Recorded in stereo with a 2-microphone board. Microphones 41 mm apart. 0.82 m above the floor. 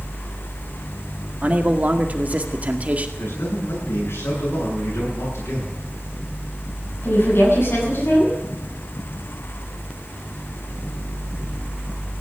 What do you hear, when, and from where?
1.4 s a man speaking: 35° right (ahead or behind), 1.9 m
3.2 s a man speaking: 80° left, 10 m
7.0 s a woman speaking: 70° left (ahead or behind), 8 m